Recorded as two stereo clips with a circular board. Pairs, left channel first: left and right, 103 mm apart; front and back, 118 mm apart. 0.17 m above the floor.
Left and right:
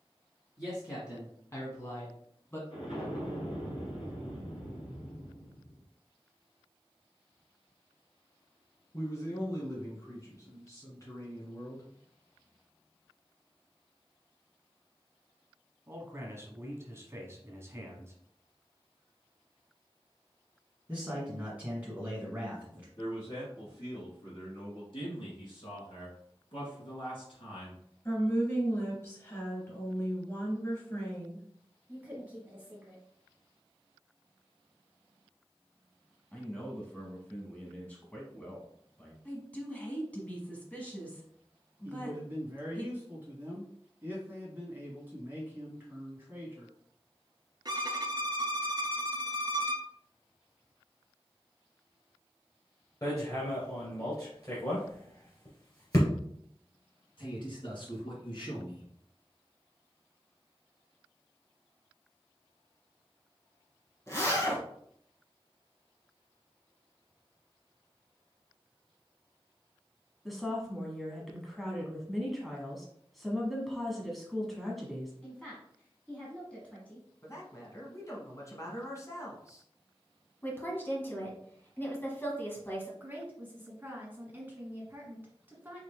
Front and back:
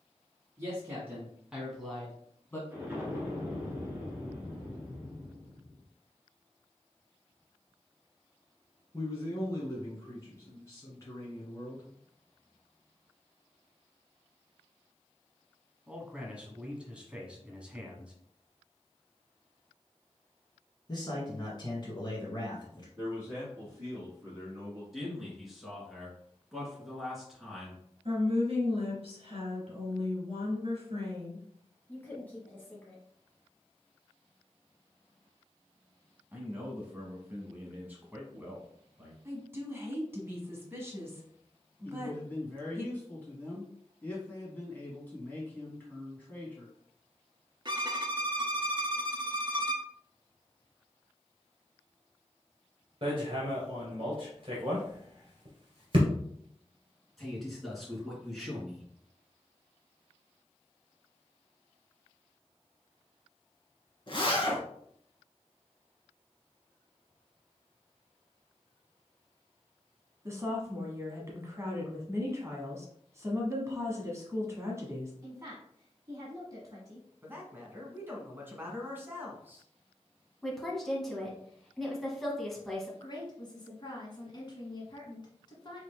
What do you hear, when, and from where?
0.6 s a man speaking: 130° left, 1.7 m; by 2.6 s 40° left, 1.5 m
2.7 s an explosion: 110° left, 1.9 m
8.9 s a man speaking: 50° left, 1.5 m
15.9 s a man speaking: 110° right, 1.1 m
20.9 s a man speaking: 20° right, 1.5 m
23.0 s a man speaking: 115° left, 2.5 m
24.9 s a man speaking: 90° left, 2.5 m
28.1 s a woman speaking: 150° left, 2 m
31.9 s a woman speaking: 45° right, 1.1 m
36.3 s a man speaking: 140° left, 1.0 m
39.2 s a woman speaking: 145° left, 1.1 m
41.8 s a man speaking: 55° right, 1.7 m
47.6 s a violin: 130° right, 0.5 m
53.0 s hammering: 140° left, 2 m
57.2 s a man speaking: 90° left, 2.5 m
64.1 s a zipper: 35° left, 2 m
70.2 s a woman speaking: straight behind, 1.2 m
75.2 s a woman speaking: 160° left, 1.2 m
77.2 s a man speaking: 120° left, 1.2 m
80.4 s a woman speaking: 85° left, 1.2 m
83.0 s a woman speaking: 30° right, 1.5 m